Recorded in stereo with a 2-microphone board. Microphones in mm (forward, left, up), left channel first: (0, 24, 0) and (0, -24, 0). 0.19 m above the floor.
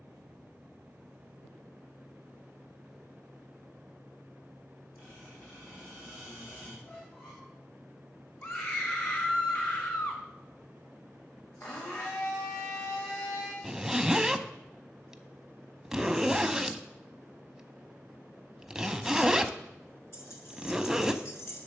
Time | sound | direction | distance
5.0 | a squeak | 60° left (ahead or behind) | 5 m
6.8 | a squeak | 40° left (ahead or behind) | 3 m
8.4 | a scream | 40° left (ahead or behind) | 2.0 m
11.6 | a blender | 70° left (ahead or behind) | 2.5 m
13.6 | a zipper | 10° right (ahead or behind) | 0.5 m
20.1 | keys jangling | 60° left (ahead or behind) | 1.6 m